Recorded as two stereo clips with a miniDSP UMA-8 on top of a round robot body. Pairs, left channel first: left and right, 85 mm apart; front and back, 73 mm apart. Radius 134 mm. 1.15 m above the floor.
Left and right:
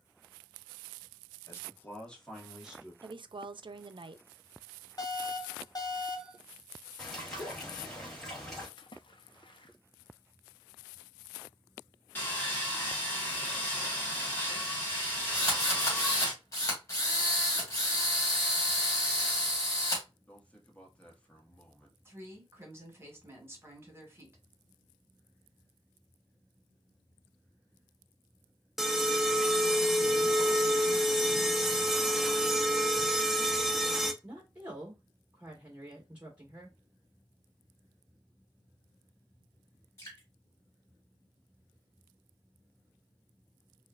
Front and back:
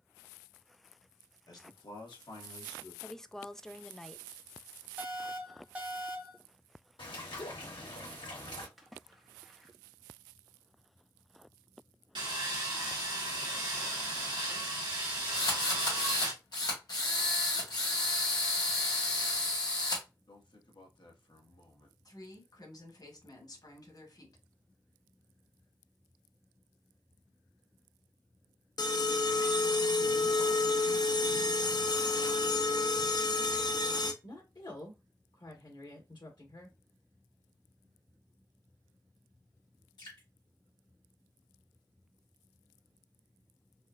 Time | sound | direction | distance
1.5 | a man speaking | 35° left | 1.6 m
3.0 | a woman speaking | 85° right | 0.6 m
5.0 | an alarm | 110° left | 1.5 m
7.0 | a bird | 5° left | 1.8 m
8.8 | a splash | 90° left | 0.9 m
12.2 | sawing | 160° left | 1.2 m
15.3 | a drill | 35° left | 1.8 m
20.3 | a man speaking | 15° left | 1.5 m
22.1 | a woman speaking | 30° right | 1.8 m
28.8 | an alarm | 5° right | 0.8 m
34.2 | a woman speaking | 15° right | 1.6 m
40.0 | dripping | 30° left | 2 m